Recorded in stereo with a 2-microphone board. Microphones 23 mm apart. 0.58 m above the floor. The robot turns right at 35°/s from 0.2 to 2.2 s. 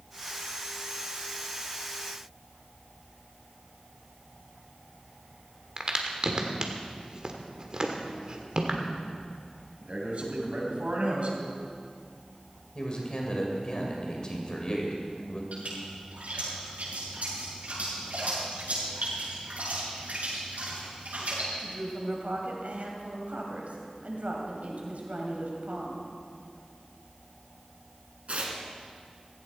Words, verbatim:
There goes a leak right before our nose. He was a candidate again in eighteen thirty-eight. He drew from her pocket a handful of coppers and dropped them into his grimy little palm.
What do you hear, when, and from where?
5.8 s a crack: 35° right (ahead or behind), 1.5 m
9.8 s a man speaking: 60° right (ahead or behind), 3 m
12.8 s a man speaking: 35° left (ahead or behind), 2.5 m
15.5 s a splash: 80° right, 6.5 m
21.6 s a woman speaking: 75° right (ahead or behind), 2.5 m
28.3 s tearing paper: 60° right (ahead or behind), 2 m